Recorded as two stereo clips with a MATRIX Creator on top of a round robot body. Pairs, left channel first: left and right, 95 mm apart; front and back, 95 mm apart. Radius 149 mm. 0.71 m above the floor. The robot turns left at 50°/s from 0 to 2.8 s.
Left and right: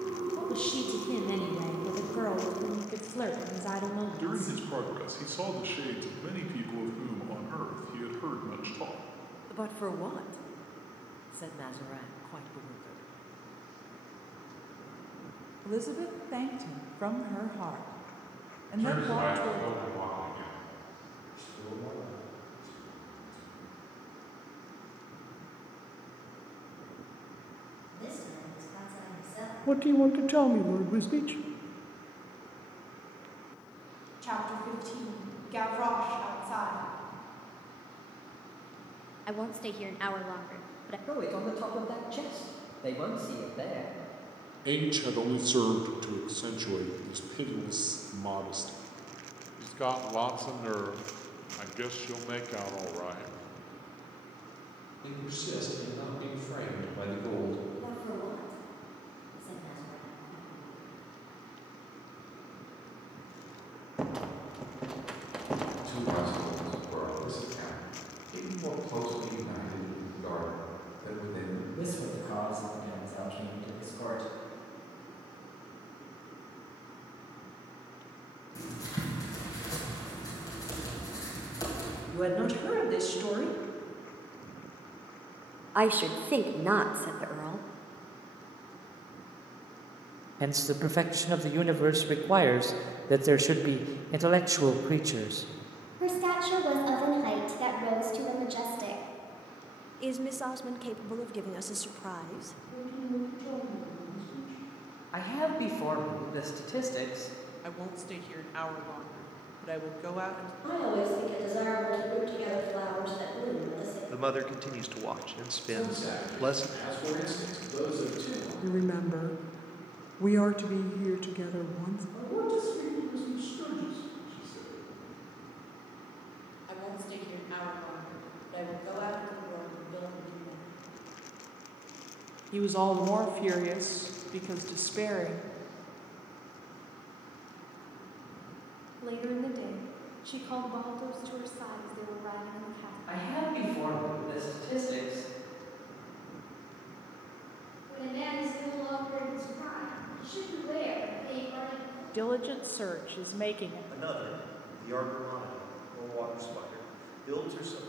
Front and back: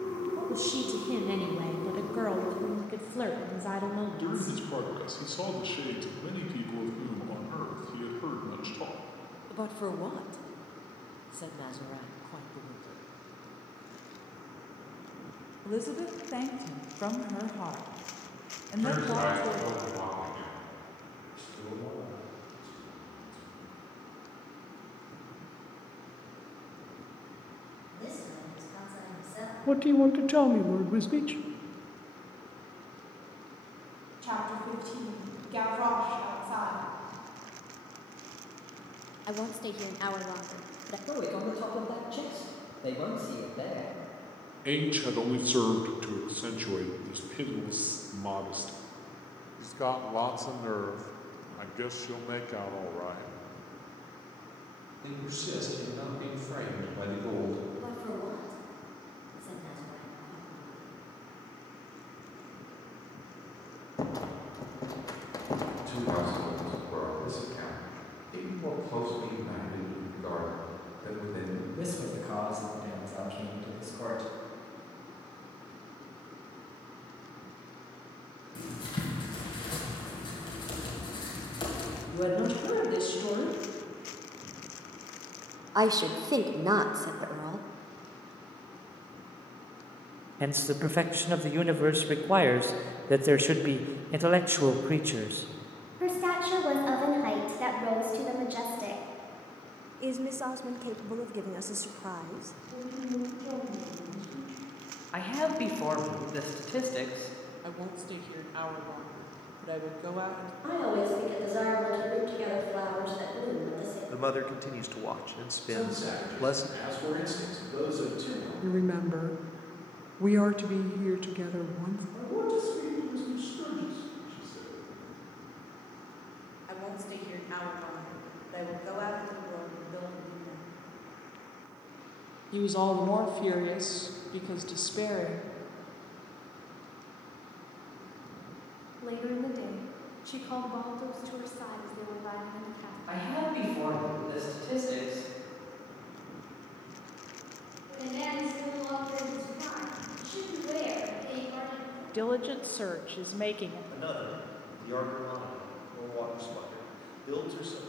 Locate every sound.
0.4 s a woman speaking: 170° left, 0.9 m; by 4.6 s 50° left, 0.9 m
4.2 s a man speaking: 25° right, 1.3 m
9.5 s a woman speaking: 20° left, 0.8 m
15.7 s a woman speaking: 50° right, 0.7 m
18.7 s a man speaking: 80° left, 3.5 m
21.2 s a man speaking: 40° left, 3 m
27.9 s a woman speaking: 60° left, 3.5 m
29.7 s a man speaking: 55° left, 0.6 m
34.2 s a woman speaking: straight behind, 2 m
39.3 s a woman speaking: 15° left, 0.6 m
41.1 s a man speaking: 10° left, 1.0 m
44.6 s a man speaking: 110° right, 0.9 m
49.6 s a man speaking: 20° left, 0.7 m
55.0 s a man speaking: 130° left, 2.5 m
57.8 s a woman speaking: 85° left, 3 m
64.0 s a rattle: 10° right, 0.9 m
65.8 s a man speaking: 60° left, 3.5 m
71.8 s a man speaking: 95° left, 3.5 m
78.5 s writing: 40° left, 2.5 m
82.1 s a woman speaking: straight ahead, 1.8 m
85.8 s a woman speaking: 155° right, 0.7 m
90.4 s a man speaking: 125° right, 0.6 m
96.0 s a woman speaking: 110° right, 1.3 m
100.0 s a woman speaking: straight behind, 0.6 m
102.7 s a man speaking: 125° left, 3.5 m
105.1 s a man speaking: 65° left, 1.2 m
107.6 s a woman speaking: straight behind, 0.7 m
110.6 s a woman speaking: 110° left, 2.5 m
114.1 s a man speaking: 20° right, 0.7 m
115.7 s a man speaking: 130° left, 2.5 m
118.6 s a woman speaking: 125° left, 0.8 m
122.1 s a man speaking: 60° left, 3 m
126.7 s a woman speaking: 55° left, 1.5 m
132.5 s a woman speaking: 25° right, 0.8 m
139.0 s a woman speaking: 50° right, 1.3 m
143.1 s a man speaking: 130° left, 3.5 m
147.9 s a woman speaking: 140° left, 3.5 m
152.1 s a woman speaking: 50° left, 0.6 m
153.9 s a man speaking: 35° right, 1.6 m